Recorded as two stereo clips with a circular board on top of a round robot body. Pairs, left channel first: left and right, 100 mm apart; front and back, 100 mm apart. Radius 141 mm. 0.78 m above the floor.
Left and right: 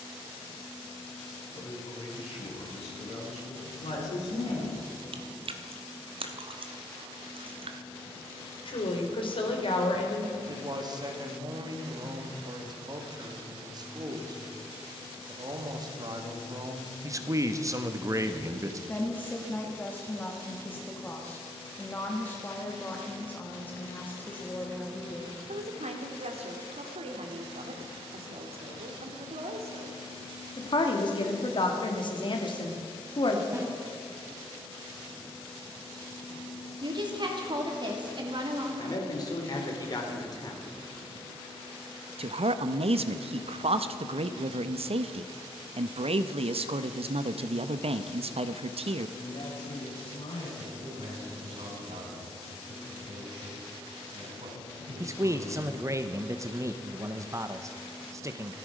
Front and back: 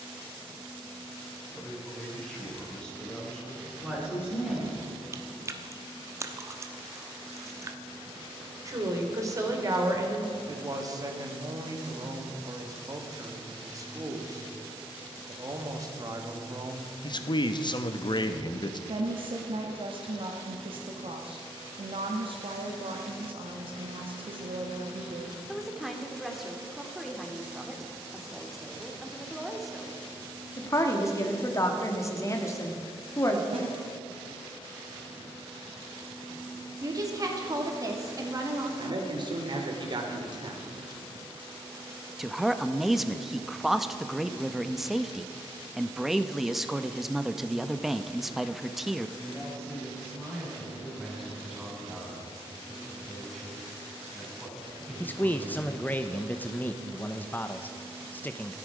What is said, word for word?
Truly, Priscilla Gower and It was second only to Rome for its culture and schools, but almost rivaled Rome. He squeezed some of the gravy in bits. Then the sick knight rushed him up and kissed the cross. Anon his squire brought him in his arms and asked his lord how he did. There was a pint of dressing, properly hanging from it, a small table under the grindstone. The party was given for Doctor and Missus Anderson, who are dependent. You just catch hold of this and run along. I met him soon after he got into town. To her amazement, he crossed the great river in safety and bravely escorted his mother to the other bank in spite of her tears. He squeezed some of the gravy and bits of meat into one of his bottles, sticking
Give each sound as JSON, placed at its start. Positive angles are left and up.
{"t": 1.5, "sound": "a man speaking", "azimuth_deg": 80, "distance_m": 6.5}
{"t": 3.8, "sound": "a woman speaking", "azimuth_deg": 100, "distance_m": 8.5}
{"t": 5.1, "sound": "chewing", "azimuth_deg": -120, "distance_m": 1.1}
{"t": 8.7, "sound": "a woman speaking", "azimuth_deg": 125, "distance_m": 2.5}
{"t": 10.3, "sound": "a man speaking", "azimuth_deg": -130, "distance_m": 2.0}
{"t": 17.0, "sound": "a man speaking", "azimuth_deg": -35, "distance_m": 1.2}
{"t": 18.9, "sound": "a woman speaking", "azimuth_deg": 160, "distance_m": 1.8}
{"t": 25.5, "sound": "a woman speaking", "azimuth_deg": -90, "distance_m": 2.0}
{"t": 30.6, "sound": "a woman speaking", "azimuth_deg": 55, "distance_m": 2.5}
{"t": 33.5, "sound": "a snare drum", "azimuth_deg": -155, "distance_m": 3.0}
{"t": 36.8, "sound": "a woman speaking", "azimuth_deg": -130, "distance_m": 2.5}
{"t": 38.8, "sound": "a man speaking", "azimuth_deg": 140, "distance_m": 3.0}
{"t": 42.2, "sound": "a man speaking", "azimuth_deg": -95, "distance_m": 0.8}
{"t": 49.2, "sound": "a woman speaking", "azimuth_deg": 85, "distance_m": 5.0}
{"t": 50.6, "sound": "a man speaking", "azimuth_deg": -95, "distance_m": 7.5}
{"t": 55.0, "sound": "a man speaking", "azimuth_deg": -60, "distance_m": 0.9}